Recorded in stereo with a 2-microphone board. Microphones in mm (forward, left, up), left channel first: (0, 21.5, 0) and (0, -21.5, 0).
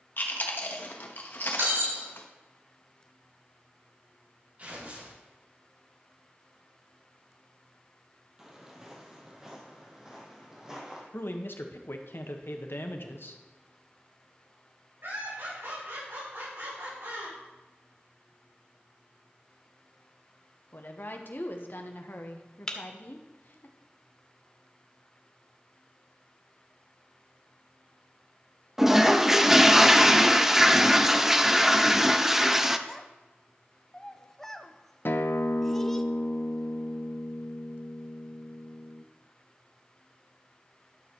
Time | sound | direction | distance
0.2 | chewing | 55° left (ahead or behind) | 1.3 m
1.6 | breaking glass | 75° right (ahead or behind) | 4 m
4.6 | tearing paper | 35° right (ahead or behind) | 5 m
8.4 | footsteps | 15° right (ahead or behind) | 1.9 m
11.1 | a man speaking | 60° left (ahead or behind) | 1.1 m
15.0 | laughter | 70° right (ahead or behind) | 5.5 m
20.7 | a woman speaking | 55° left (ahead or behind) | 1.2 m
22.7 | breaking glass | 20° left (ahead or behind) | 1.6 m
28.8 | a toilet flushing | 5° right (ahead or behind) | 0.5 m
32.9 | a child speaking | 5° left (ahead or behind) | 0.5 m
35.0 | a guitar | 55° left (ahead or behind) | 0.6 m